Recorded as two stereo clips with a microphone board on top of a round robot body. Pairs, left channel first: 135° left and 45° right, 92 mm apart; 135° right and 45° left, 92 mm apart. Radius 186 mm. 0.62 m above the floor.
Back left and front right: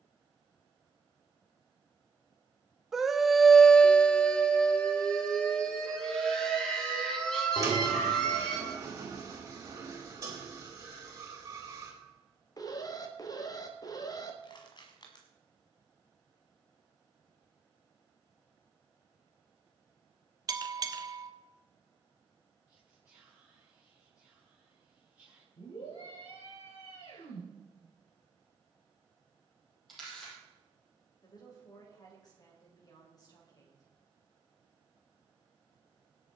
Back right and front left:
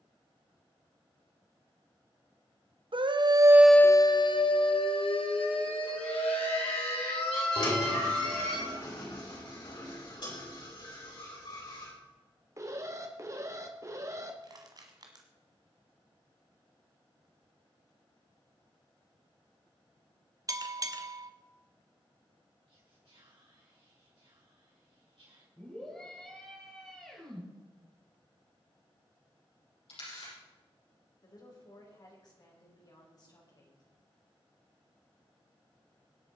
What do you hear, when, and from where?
2.9 s a scream: 40° left, 1.1 m; by 8.6 s 140° right, 6 m
7.6 s a drill: 100° right, 4 m
12.6 s an alarm: 95° left, 1.8 m
14.4 s crushing: 90° left, 1.2 m
20.5 s a bell: straight ahead, 1.1 m
22.7 s whispering: 25° left, 3.5 m
25.6 s a scream: 145° left, 4 m
29.9 s a camera shutter: 135° right, 7.5 m
31.2 s a woman speaking: straight behind, 4.5 m